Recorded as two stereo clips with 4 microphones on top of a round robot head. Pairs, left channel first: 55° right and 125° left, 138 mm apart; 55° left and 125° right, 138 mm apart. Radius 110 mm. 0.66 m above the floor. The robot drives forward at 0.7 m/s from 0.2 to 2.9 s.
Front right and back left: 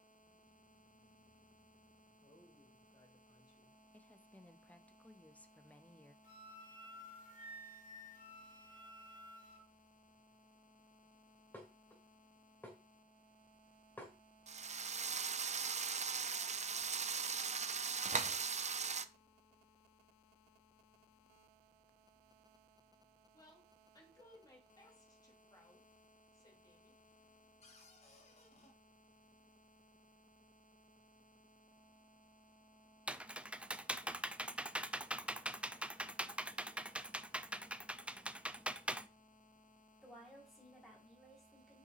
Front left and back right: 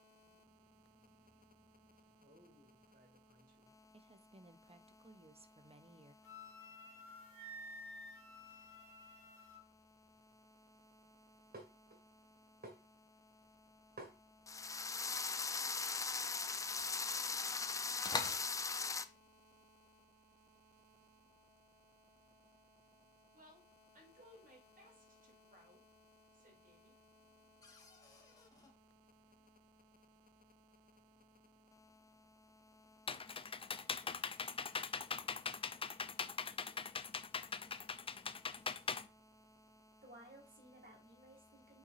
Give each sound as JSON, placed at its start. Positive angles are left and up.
{"t": 2.2, "sound": "a man speaking", "azimuth_deg": -105, "distance_m": 3.0}
{"t": 3.9, "sound": "a woman speaking", "azimuth_deg": -130, "distance_m": 0.9}
{"t": 6.2, "sound": "a flute", "azimuth_deg": -25, "distance_m": 4.0}
{"t": 11.5, "sound": "dishes clattering", "azimuth_deg": -130, "distance_m": 2.0}
{"t": 14.5, "sound": "a drill", "azimuth_deg": 115, "distance_m": 0.6}
{"t": 18.1, "sound": "a door slam", "azimuth_deg": 110, "distance_m": 1.0}
{"t": 23.3, "sound": "a woman speaking", "azimuth_deg": -115, "distance_m": 3.0}
{"t": 27.6, "sound": "a cupboard door", "azimuth_deg": -10, "distance_m": 1.7}
{"t": 33.1, "sound": "typing on a keyboard", "azimuth_deg": 50, "distance_m": 0.6}
{"t": 40.0, "sound": "a woman speaking", "azimuth_deg": -140, "distance_m": 3.0}